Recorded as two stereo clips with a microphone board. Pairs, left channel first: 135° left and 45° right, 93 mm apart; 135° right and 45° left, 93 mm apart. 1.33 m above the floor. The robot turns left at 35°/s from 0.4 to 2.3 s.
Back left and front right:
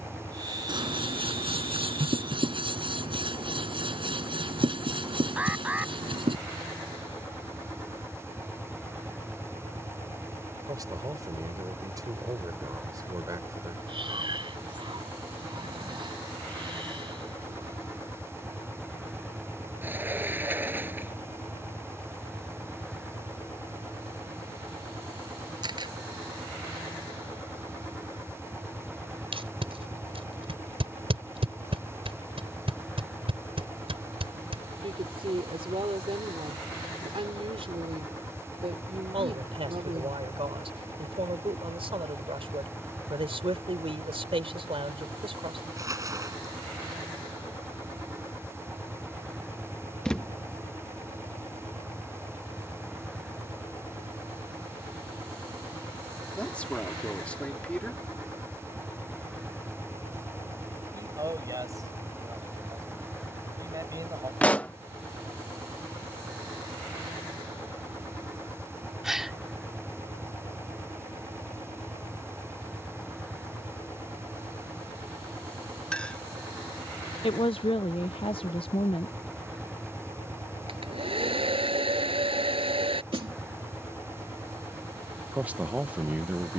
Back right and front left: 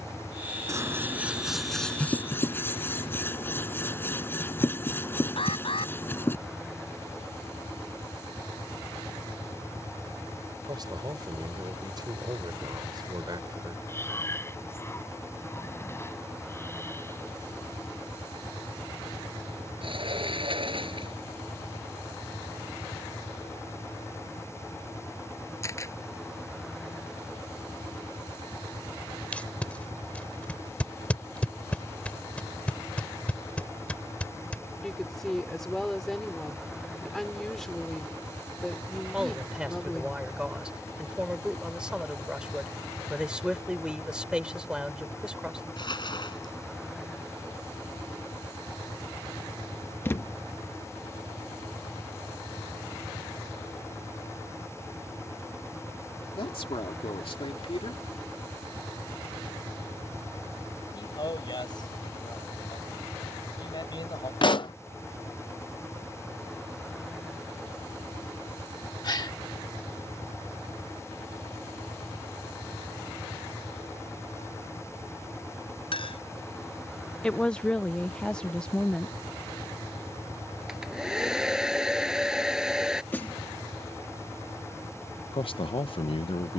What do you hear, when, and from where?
0.7 s scissors: 10° right; by 6.4 s 70° right
5.4 s an alarm: 120° right
10.7 s a man speaking: 5° left
13.9 s breathing: 75° right
19.8 s a sliding door: 25° left
25.6 s a camera shutter: 80° right
29.3 s tape being pulled: 60° right
34.8 s a woman speaking: 50° right
39.1 s a man speaking: 35° right
45.8 s crumpling: 100° right
50.0 s a thud: 155° right
56.3 s a man speaking: 150° right
60.9 s a man speaking: 95° right
64.4 s a pop: 150° right
69.0 s a gasp: 130° right
75.9 s a clink: 145° right
77.2 s a woman speaking: 145° left
80.7 s a hair dryer: 40° right
83.1 s a snare drum: 65° right
85.3 s a man speaking: 120° right